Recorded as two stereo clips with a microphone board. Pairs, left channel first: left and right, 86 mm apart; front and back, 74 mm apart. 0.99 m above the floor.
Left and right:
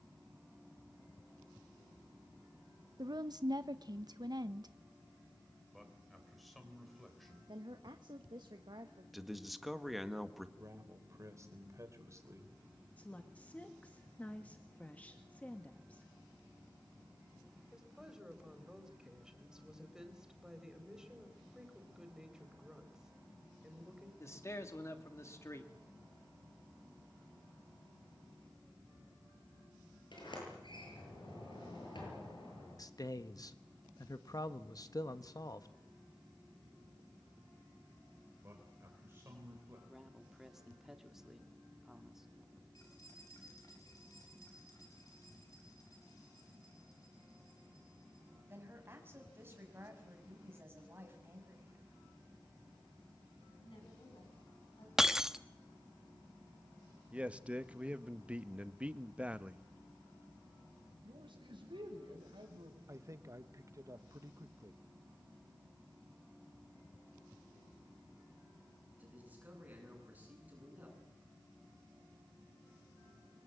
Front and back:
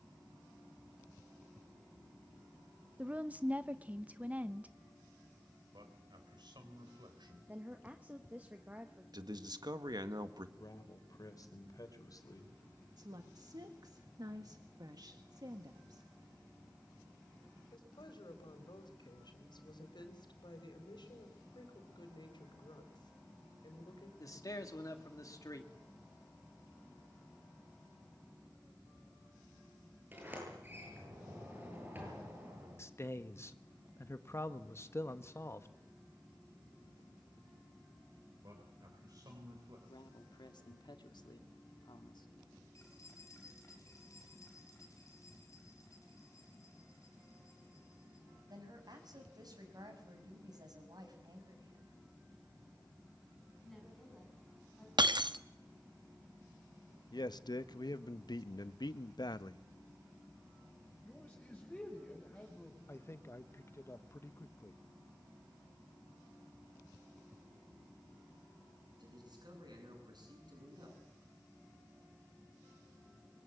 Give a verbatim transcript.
The rooms never came to an end. But after some reflection... Then her absolute disregard for... To this discovery, I now rattle press impetuously. Select six nice, fresh stand-ups. His pleasure upon both occasions was evinced by the emission of frequent good-natured grunts and looking... The stairs went up from the street. Days, and her problem was still unsolved. But after some reflection... Rattle press impetuously. Pause. Then her absolute disregard for duties as a wife angered him. Nevertheless... Yes, Dick, we have been beaten, and beaten badly. Yours is really an admirable... I think I picked it up pretty quickly. To the discovery, I now proceed to wake up.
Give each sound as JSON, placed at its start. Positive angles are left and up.
{"t": 3.0, "sound": "a woman speaking", "azimuth_deg": -115, "distance_m": 0.8}
{"t": 5.7, "sound": "a man speaking", "azimuth_deg": 180, "distance_m": 4.5}
{"t": 7.5, "sound": "a woman speaking", "azimuth_deg": -110, "distance_m": 1.2}
{"t": 9.1, "sound": "a man speaking", "azimuth_deg": 180, "distance_m": 1.5}
{"t": 10.6, "sound": "a man speaking", "azimuth_deg": -35, "distance_m": 3.5}
{"t": 13.0, "sound": "a woman speaking", "azimuth_deg": 160, "distance_m": 1.7}
{"t": 17.7, "sound": "a woman speaking", "azimuth_deg": -5, "distance_m": 4.0}
{"t": 24.2, "sound": "a man speaking", "azimuth_deg": 35, "distance_m": 2.0}
{"t": 30.1, "sound": "a sliding door", "azimuth_deg": 115, "distance_m": 9.0}
{"t": 32.8, "sound": "a man speaking", "azimuth_deg": 50, "distance_m": 1.2}
{"t": 38.4, "sound": "a man speaking", "azimuth_deg": -150, "distance_m": 4.5}
{"t": 39.9, "sound": "a man speaking", "azimuth_deg": -5, "distance_m": 2.0}
{"t": 42.8, "sound": "keys jangling", "azimuth_deg": 45, "distance_m": 8.0}
{"t": 48.5, "sound": "a woman speaking", "azimuth_deg": -155, "distance_m": 6.0}
{"t": 53.6, "sound": "a woman speaking", "azimuth_deg": 85, "distance_m": 8.0}
{"t": 55.0, "sound": "breaking glass", "azimuth_deg": -175, "distance_m": 0.9}
{"t": 57.1, "sound": "a man speaking", "azimuth_deg": -15, "distance_m": 0.9}
{"t": 61.0, "sound": "a man speaking", "azimuth_deg": -80, "distance_m": 5.5}
{"t": 62.9, "sound": "a man speaking", "azimuth_deg": -45, "distance_m": 1.2}
{"t": 69.0, "sound": "a man speaking", "azimuth_deg": -160, "distance_m": 9.0}